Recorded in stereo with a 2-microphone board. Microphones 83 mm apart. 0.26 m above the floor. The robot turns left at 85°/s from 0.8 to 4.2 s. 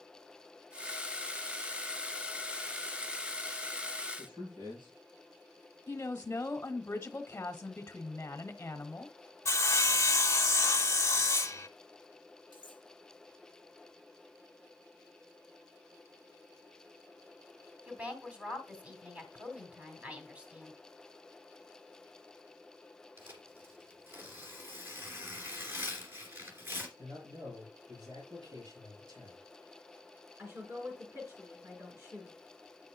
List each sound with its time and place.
4.2 s a man speaking: 80° right, 7.5 m; by 4.9 s 75° right (ahead or behind), 7.5 m
5.9 s a woman speaking: 20° left (ahead or behind), 0.9 m
9.4 s sawing: 35° left (ahead or behind), 0.6 m
12.5 s cutlery clinking: 75° right (ahead or behind), 3 m
17.9 s a woman speaking: 15° right (ahead or behind), 2 m
23.2 s tearing paper: 30° right (ahead or behind), 2.5 m
27.0 s a man speaking: 65° right (ahead or behind), 6 m
30.4 s a woman speaking: 30° right (ahead or behind), 4 m